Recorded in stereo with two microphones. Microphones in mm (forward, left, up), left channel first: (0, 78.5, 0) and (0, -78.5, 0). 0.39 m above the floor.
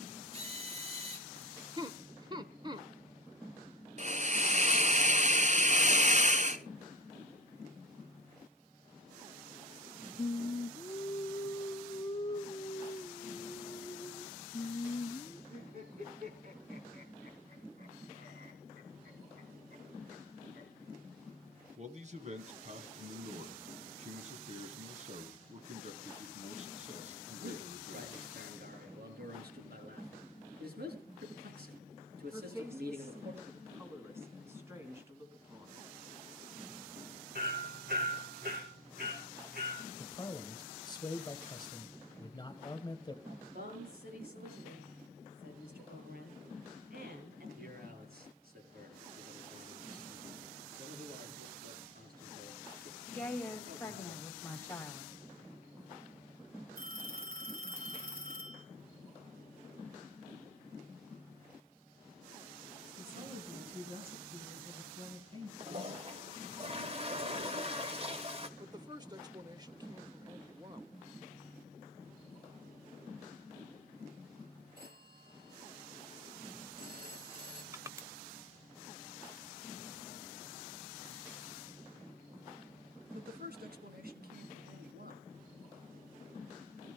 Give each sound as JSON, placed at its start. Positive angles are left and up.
{"t": 0.3, "sound": "a drill", "side_deg": -40, "distance_m": 4.0}
{"t": 1.8, "sound": "laughter", "side_deg": -30, "distance_m": 1.3}
{"t": 4.0, "sound": "a hiss", "side_deg": -50, "distance_m": 1.1}
{"t": 10.2, "sound": "singing", "side_deg": 30, "distance_m": 0.7}
{"t": 15.5, "sound": "laughter", "side_deg": -75, "distance_m": 4.0}
{"t": 21.8, "sound": "a man speaking", "side_deg": -45, "distance_m": 2.5}
{"t": 27.4, "sound": "a man speaking", "side_deg": -80, "distance_m": 6.5}
{"t": 32.3, "sound": "a woman speaking", "side_deg": -15, "distance_m": 5.0}
{"t": 37.4, "sound": "hammering", "side_deg": -80, "distance_m": 6.5}
{"t": 40.0, "sound": "a man speaking", "side_deg": 25, "distance_m": 2.0}
{"t": 43.2, "sound": "a woman speaking", "side_deg": -75, "distance_m": 8.5}
{"t": 47.6, "sound": "a man speaking", "side_deg": -75, "distance_m": 6.0}
{"t": 53.1, "sound": "a woman speaking", "side_deg": 10, "distance_m": 1.8}
{"t": 56.8, "sound": "a phone ringing", "side_deg": -65, "distance_m": 3.0}
{"t": 63.0, "sound": "a woman speaking", "side_deg": -40, "distance_m": 4.5}
{"t": 65.6, "sound": "a toilet flushing", "side_deg": -40, "distance_m": 1.5}
{"t": 68.6, "sound": "a woman speaking", "side_deg": -25, "distance_m": 1.2}
{"t": 74.8, "sound": "a phone ringing", "side_deg": -85, "distance_m": 7.0}
{"t": 77.7, "sound": "crushing", "side_deg": -20, "distance_m": 0.8}
{"t": 83.1, "sound": "a woman speaking", "side_deg": -75, "distance_m": 3.0}